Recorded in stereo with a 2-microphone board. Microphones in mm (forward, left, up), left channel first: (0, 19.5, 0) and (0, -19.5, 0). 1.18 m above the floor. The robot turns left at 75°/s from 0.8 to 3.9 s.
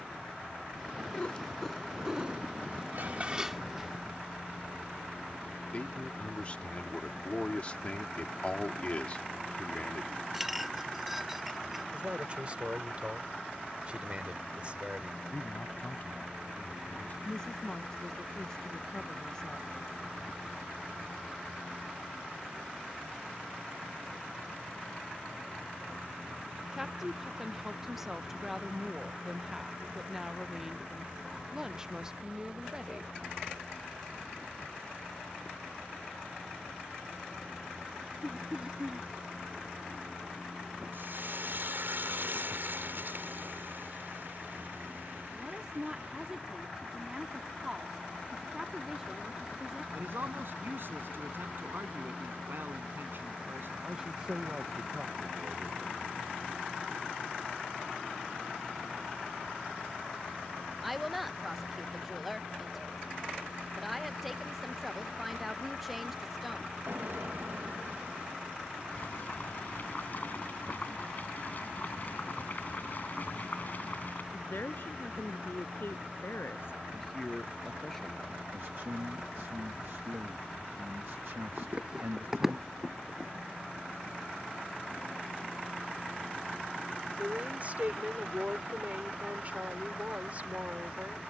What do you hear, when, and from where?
1.1 s a cat meowing: 35° left (ahead or behind); by 2.8 s 45° right (ahead or behind)
2.9 s dishes clattering: 130° right; by 3.6 s straight behind
5.7 s a man speaking: 35° left (ahead or behind)
10.3 s a clink: 5° right (ahead or behind)
11.9 s a man speaking: 30° right (ahead or behind)
15.3 s a man speaking: 40° left (ahead or behind)
17.2 s a woman speaking: 20° left (ahead or behind)
26.7 s a woman speaking: 10° right (ahead or behind)
31.5 s a woman speaking: 15° right (ahead or behind)
38.2 s laughter: 20° right (ahead or behind)
40.9 s frying: 60° right (ahead or behind)
45.3 s a woman speaking: 15° right (ahead or behind)
49.9 s a man speaking: 60° right (ahead or behind)
53.8 s a man speaking: 25° right (ahead or behind)
60.8 s a woman speaking: centre (ahead or behind)
66.9 s an explosion: 55° right (ahead or behind)
68.9 s boiling: 50° left (ahead or behind)
74.3 s a woman speaking: 60° left (ahead or behind)
76.9 s a man speaking: 10° left (ahead or behind)
78.5 s a man speaking: 75° right (ahead or behind)
81.6 s running footsteps: 30° right (ahead or behind); by 83.3 s 5° left (ahead or behind)
87.2 s a woman speaking: 40° right (ahead or behind)